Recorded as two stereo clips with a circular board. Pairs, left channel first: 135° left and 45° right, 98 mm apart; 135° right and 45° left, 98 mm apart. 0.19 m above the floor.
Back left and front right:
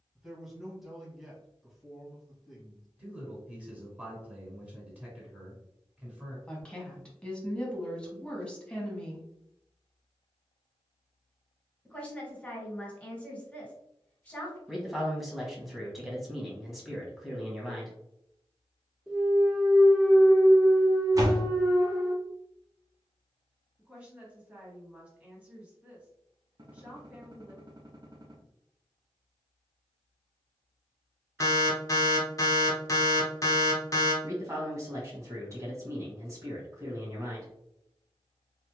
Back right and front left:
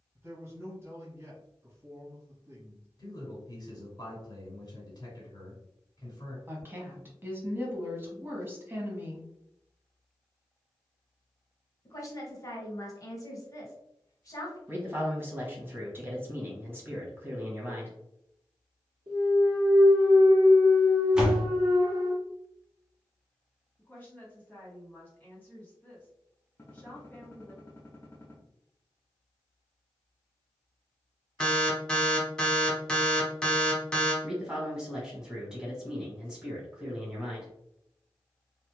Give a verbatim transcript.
There was no telling yet the form of the thing. Two little pieces of biplate in which I detected her confirmed. A cat is Nibbler's worst enemy. The question that society must answer is this. Shall Read the following selection through to get its meaning and spirit clearly in your mind. The question that society must answer is this. Shall family live... Read the following selection through to get its meaning and spirit clearly in your mind.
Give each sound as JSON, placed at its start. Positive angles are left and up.
{"t": 0.1, "sound": "a man speaking", "azimuth_deg": 40, "distance_m": 1.3}
{"t": 3.0, "sound": "a man speaking", "azimuth_deg": -115, "distance_m": 2.0}
{"t": 6.5, "sound": "a woman speaking", "azimuth_deg": 70, "distance_m": 1.1}
{"t": 11.8, "sound": "a woman speaking", "azimuth_deg": -155, "distance_m": 1.3}
{"t": 14.7, "sound": "a man speaking", "azimuth_deg": 40, "distance_m": 1.2}
{"t": 19.1, "sound": "a clunk", "azimuth_deg": 30, "distance_m": 1.6}
{"t": 21.1, "sound": "a door slam", "azimuth_deg": -30, "distance_m": 1.0}
{"t": 23.8, "sound": "a woman speaking", "azimuth_deg": -100, "distance_m": 1.4}
{"t": 26.6, "sound": "a gunshot", "azimuth_deg": -70, "distance_m": 1.1}
{"t": 31.4, "sound": "an alarm", "azimuth_deg": 150, "distance_m": 0.9}
{"t": 34.2, "sound": "a man speaking", "azimuth_deg": -30, "distance_m": 1.6}